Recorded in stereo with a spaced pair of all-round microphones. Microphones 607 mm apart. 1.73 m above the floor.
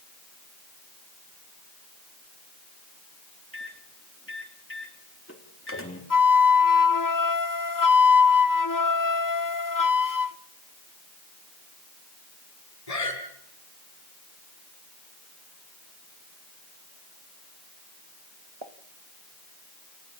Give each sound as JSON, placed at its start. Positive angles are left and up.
{"t": 3.5, "sound": "a microwave", "side_deg": 20, "distance_m": 3.5}
{"t": 6.1, "sound": "a flute", "side_deg": 30, "distance_m": 0.8}
{"t": 12.9, "sound": "breathing", "side_deg": 65, "distance_m": 3.5}
{"t": 18.6, "sound": "a pop", "side_deg": -45, "distance_m": 1.5}